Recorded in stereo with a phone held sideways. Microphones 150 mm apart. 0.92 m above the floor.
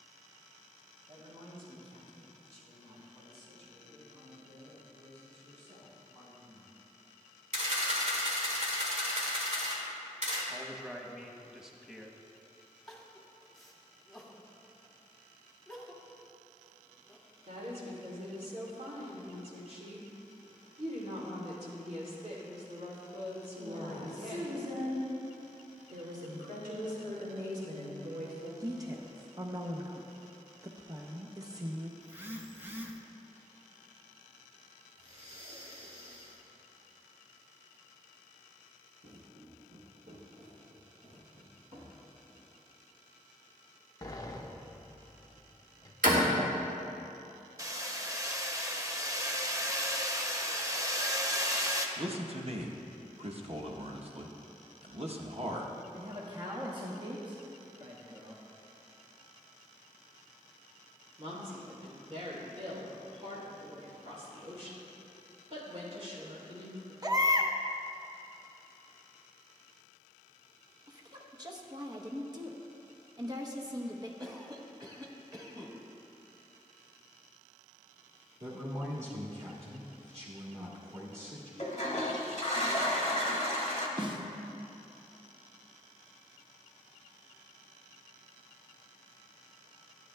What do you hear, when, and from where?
1.1 s a man speaking: 40° right (ahead or behind), 2.5 m; by 6.7 s 65° right (ahead or behind), 6.5 m
7.5 s a camera shutter: 55° right (ahead or behind), 2.5 m
10.5 s a man speaking: 5° right (ahead or behind), 0.9 m
12.9 s crying: centre (ahead or behind), 1.1 m
17.5 s a woman speaking: 50° right (ahead or behind), 2.5 m
23.6 s a woman speaking: 80° right, 3 m
28.6 s a woman speaking: 25° right (ahead or behind), 0.6 m
32.0 s a phone buzzing: 15° right (ahead or behind), 0.6 m
35.0 s breathing: 50° right (ahead or behind), 1.4 m
39.0 s footsteps: 60° right (ahead or behind), 2 m; by 42.5 s 45° right (ahead or behind), 3.5 m
44.0 s a sliding door: 25° left (ahead or behind), 0.5 m
46.0 s a door slam: 70° right (ahead or behind), 1.8 m
47.6 s hammering: 25° right (ahead or behind), 0.7 m
52.0 s a man speaking: 45° right (ahead or behind), 0.8 m
55.9 s a man speaking: 35° right (ahead or behind), 0.8 m
61.2 s a woman speaking: 45° right (ahead or behind), 3 m
67.0 s a baby crying: 25° right (ahead or behind), 0.6 m
70.9 s a woman speaking: 30° right (ahead or behind), 0.9 m
74.2 s a cough: 30° right (ahead or behind), 1.5 m
78.4 s a man speaking: 45° right (ahead or behind), 1.6 m
81.6 s a toilet flushing: 50° left (ahead or behind), 1.4 m
84.0 s a snare drum: 35° right (ahead or behind), 0.7 m